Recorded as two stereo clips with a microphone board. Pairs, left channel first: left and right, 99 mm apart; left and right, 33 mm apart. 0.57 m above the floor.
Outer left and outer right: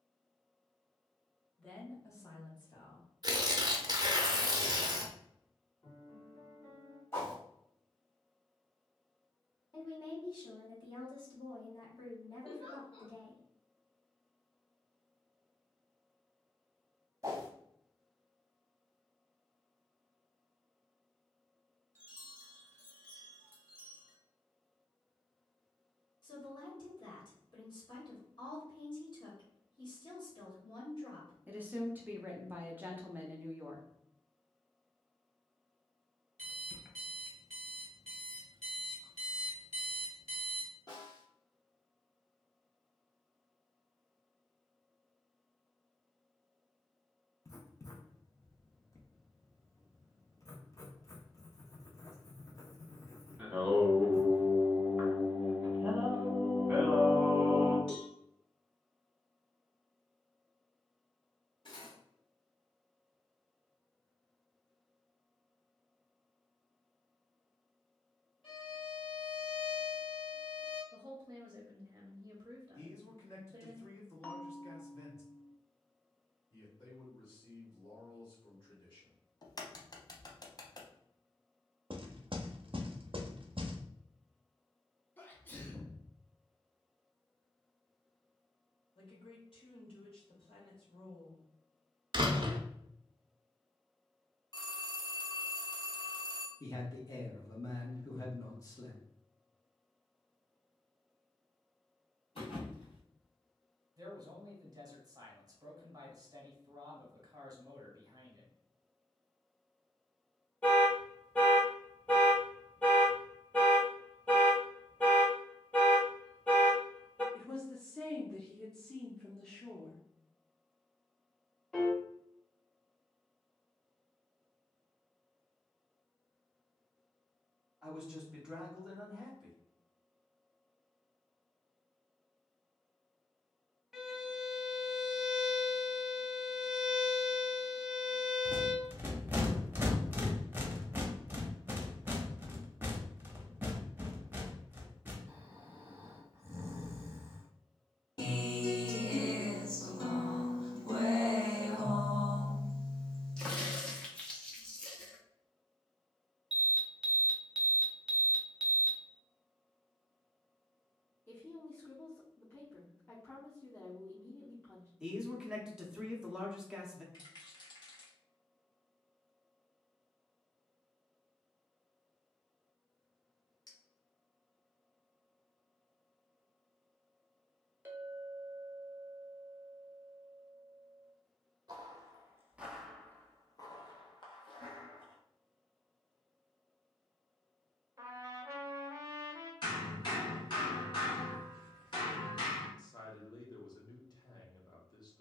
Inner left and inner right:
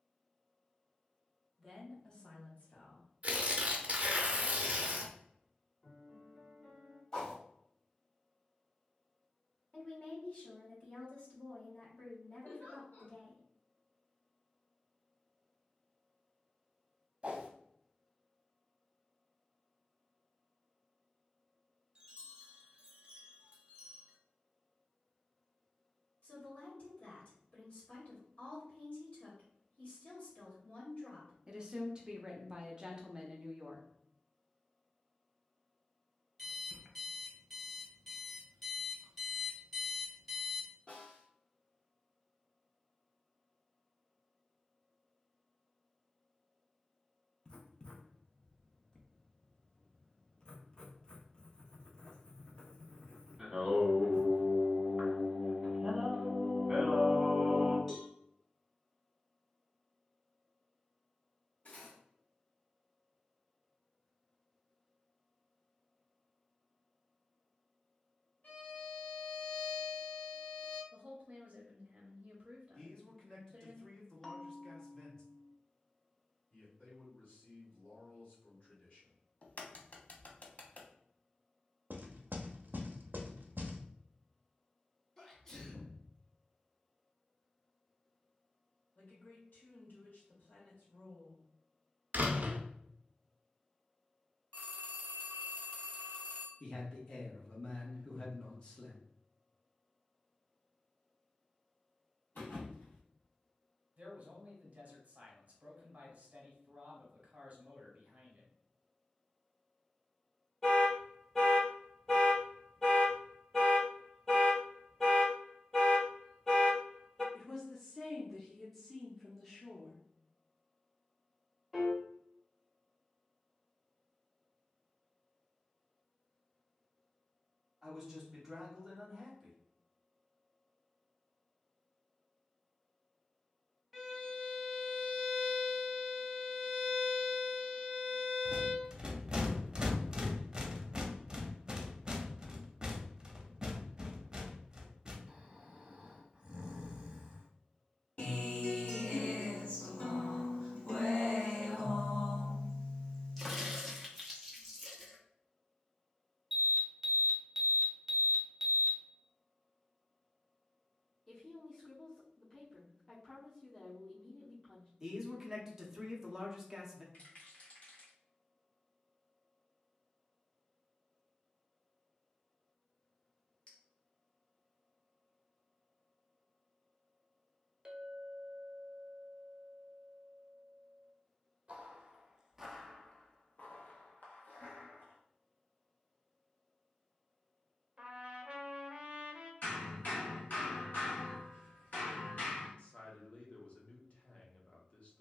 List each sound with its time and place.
1.6 s a woman speaking: 5° left (ahead or behind), 1.1 m; by 3.1 s 55° left (ahead or behind), 1.5 m
3.2 s tearing paper: 45° right (ahead or behind), 0.6 m
5.8 s a piano: 35° left (ahead or behind), 1.6 m
7.1 s a whoosh: 25° left (ahead or behind), 1.5 m
9.7 s a woman speaking: 50° left (ahead or behind), 1.4 m
12.4 s a giggle: 65° left (ahead or behind), 0.9 m
17.2 s a whoosh: 30° right (ahead or behind), 0.8 m
21.9 s a chime: 20° right (ahead or behind), 0.9 m
26.2 s a woman speaking: 45° left (ahead or behind), 1.5 m
31.5 s a woman speaking: 20° right (ahead or behind), 0.7 m
36.4 s an alarm clock: 10° left (ahead or behind), 1.1 m
40.9 s a snare drum: 40° left (ahead or behind), 1.5 m
47.5 s writing: 30° left (ahead or behind), 0.6 m
53.4 s singing: 15° right (ahead or behind), 1.1 m
57.9 s a cowbell: 5° left (ahead or behind), 1.2 m
61.6 s cutlery clinking: 50° left (ahead or behind), 1.1 m
68.4 s a violin: 60° left (ahead or behind), 1.8 m
70.9 s a woman speaking: 25° right (ahead or behind), 0.8 m
72.7 s a man speaking: 30° left (ahead or behind), 1.0 m
74.2 s a bell: 15° left (ahead or behind), 0.5 m
76.5 s a man speaking: 55° left (ahead or behind), 1.6 m
79.4 s a crack: 40° left (ahead or behind), 0.6 m
81.9 s knocking: 60° right (ahead or behind), 0.6 m
85.2 s a sneeze: 20° left (ahead or behind), 0.7 m
89.0 s a woman speaking: 65° left (ahead or behind), 1.7 m
92.1 s a door slam: 50° right (ahead or behind), 0.6 m
94.5 s a phone ringing: 45° left (ahead or behind), 0.9 m
96.6 s a man speaking: 35° left (ahead or behind), 0.9 m
102.3 s a thud: 70° left (ahead or behind), 1.9 m
104.0 s a man speaking: 40° right (ahead or behind), 1.1 m
110.6 s an alarm: 15° left (ahead or behind), 0.9 m
117.3 s a woman speaking: 5° left (ahead or behind), 0.7 m
121.7 s a piano: 5° left (ahead or behind), 0.9 m
127.8 s a man speaking: 10° right (ahead or behind), 1.2 m
133.9 s a violin: centre (ahead or behind), 0.7 m
138.4 s a rattle: 20° right (ahead or behind), 0.7 m
145.3 s snoring: 25° right (ahead or behind), 0.8 m
148.2 s a guitar: 45° left (ahead or behind), 1.2 m
153.4 s a crack: 10° left (ahead or behind), 0.8 m
156.5 s an alarm: 10° right (ahead or behind), 0.9 m
161.3 s a woman speaking: 20° left (ahead or behind), 1.0 m
165.0 s a man speaking: 10° right (ahead or behind), 0.8 m
167.1 s a rattle: 45° left (ahead or behind), 1.1 m
173.7 s a clink: 40° left (ahead or behind), 0.7 m
177.8 s a clink: 20° right (ahead or behind), 0.7 m
181.7 s footsteps: 40° right (ahead or behind), 0.9 m; by 185.2 s 60° left (ahead or behind), 1.4 m
188.0 s a trumpet: 30° right (ahead or behind), 0.5 m
189.6 s hammering: 50° left (ahead or behind), 1.5 m
192.8 s a man speaking: 45° left (ahead or behind), 0.8 m